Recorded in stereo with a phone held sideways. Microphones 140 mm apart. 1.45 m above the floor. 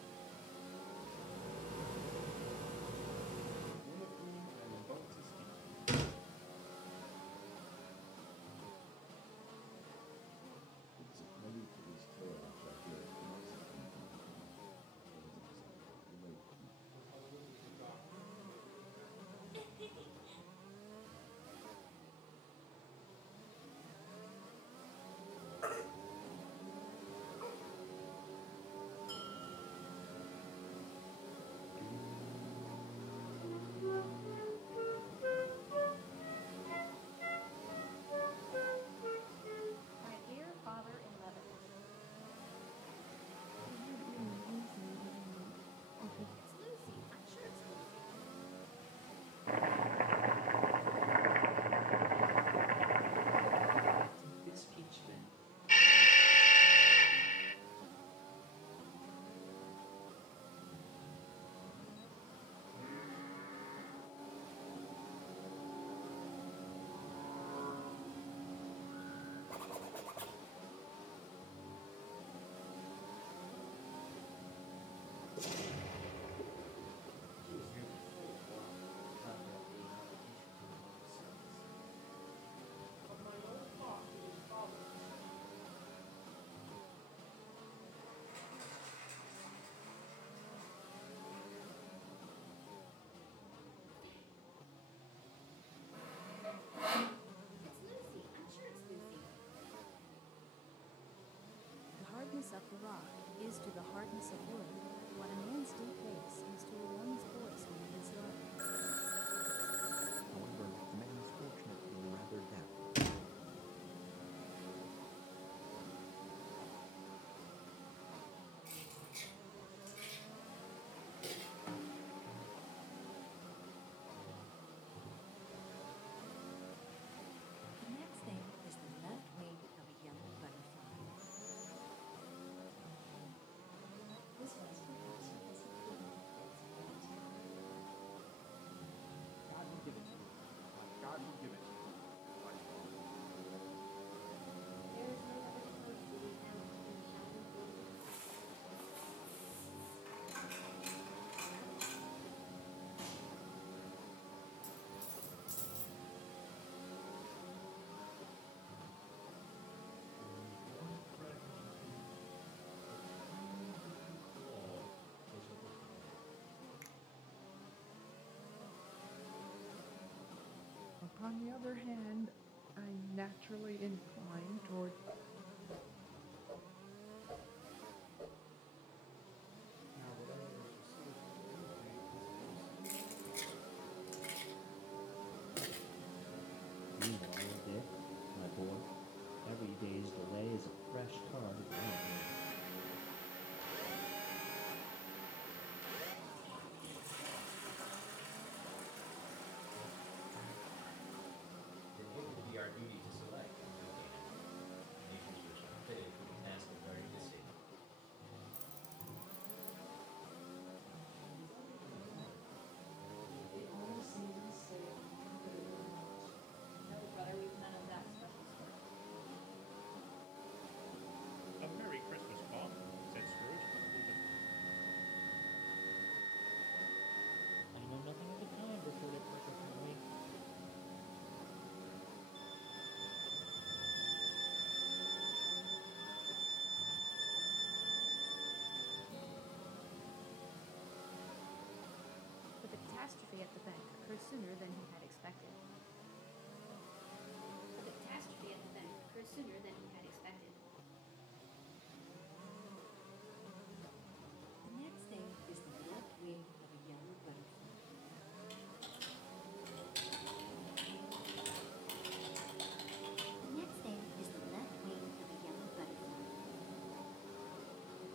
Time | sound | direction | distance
1.0 | a rattle | 75° right (ahead or behind) | 6 m
3.8 | a man speaking | 65° right (ahead or behind) | 2.5 m
5.9 | a door slam | 70° right (ahead or behind) | 3 m
11.0 | a man speaking | 30° left (ahead or behind) | 1.8 m
16.9 | a man speaking | 70° right (ahead or behind) | 7 m
19.5 | a giggle | 45° right (ahead or behind) | 2.5 m
25.6 | a baby crying | 20° left (ahead or behind) | 4 m
29.1 | a bell | 20° left (ahead or behind) | 3 m
31.8 | singing | 75° right (ahead or behind) | 5 m
33.4 | a flute | 65° left (ahead or behind) | 2 m
40.0 | a woman speaking | 15° right (ahead or behind) | 2.5 m
43.7 | a woman speaking | 25° right (ahead or behind) | 1.2 m
46.4 | a woman speaking | centre (ahead or behind) | 2.0 m
49.5 | chopping | 70° right (ahead or behind) | 1.0 m
54.2 | a man speaking | 55° right (ahead or behind) | 4.5 m
55.7 | an alarm | 70° left (ahead or behind) | 0.8 m
62.6 | singing | 55° right (ahead or behind) | 6.5 m
69.5 | a zipper | 15° left (ahead or behind) | 4.5 m
75.4 | an explosion | 70° left (ahead or behind) | 4 m
77.4 | a man speaking | 20° right (ahead or behind) | 9.5 m
83.1 | a woman speaking | 50° right (ahead or behind) | 5.5 m
88.0 | crushing | 65° right (ahead or behind) | 5 m
93.9 | whispering | 30° left (ahead or behind) | 3 m
95.9 | sawing | 15° right (ahead or behind) | 8.5 m
97.6 | a woman speaking | 75° right (ahead or behind) | 4 m
102.0 | a woman speaking | centre (ahead or behind) | 0.7 m
108.6 | a phone ringing | 15° left (ahead or behind) | 0.8 m
110.3 | a man speaking | 20° right (ahead or behind) | 0.7 m
113.0 | a door slam | 65° left (ahead or behind) | 2.0 m
118.7 | keys jangling | 70° right (ahead or behind) | 9 m
121.7 | a snare drum | 15° left (ahead or behind) | 1.1 m
127.8 | a woman speaking | centre (ahead or behind) | 1.7 m
131.2 | a squeak | 80° right | 7.5 m
134.4 | a woman speaking | 75° right (ahead or behind) | 7 m
139.5 | a man speaking | 50° left (ahead or behind) | 0.7 m
141.0 | a man speaking | 10° right (ahead or behind) | 2.5 m
144.9 | a woman speaking | 85° right | 4.5 m
147.9 | footsteps | 5° right (ahead or behind) | 5.5 m
150.1 | a dropped coin | 15° right (ahead or behind) | 7.5 m
153.0 | a gunshot | 45° right (ahead or behind) | 7 m
154.6 | a dropped coin | 30° right (ahead or behind) | 3.5 m
160.2 | a man speaking | centre (ahead or behind) | 5.5 m
166.8 | a finger snap | 25° right (ahead or behind) | 1.1 m
171.0 | a woman speaking | 10° right (ahead or behind) | 1.3 m
175.1 | a whoosh | 40° right (ahead or behind) | 9 m
179.9 | a man speaking | 90° right | 6 m
182.8 | keys jangling | 15° left (ahead or behind) | 2.5 m
187.0 | a man speaking | 50° left (ahead or behind) | 1.2 m
191.7 | a phone buzzing | 20° right (ahead or behind) | 5.5 m
196.2 | a toilet flushing | 20° right (ahead or behind) | 6 m
201.9 | a man speaking | 30° right (ahead or behind) | 6.5 m
208.5 | keys jangling | 25° right (ahead or behind) | 1.3 m
211.4 | a man speaking | 70° right (ahead or behind) | 4.5 m
213.5 | a woman speaking | 50° right (ahead or behind) | 4.5 m
216.8 | a woman speaking | 65° right (ahead or behind) | 4 m
221.6 | a man speaking | 75° right (ahead or behind) | 1.4 m
223.2 | a flute | 30° right (ahead or behind) | 0.6 m
227.7 | a man speaking | 50° left (ahead or behind) | 1.2 m
232.3 | a violin | 45° right (ahead or behind) | 3 m
239.1 | a guitar | 40° left (ahead or behind) | 1.3 m
242.6 | a woman speaking | 20° right (ahead or behind) | 1.2 m
247.8 | a woman speaking | 80° right | 3.5 m
254.6 | a woman speaking | 60° left (ahead or behind) | 4.5 m
258.5 | typing on a keyboard | 70° right (ahead or behind) | 4.5 m
263.4 | a woman speaking | centre (ahead or behind) | 3 m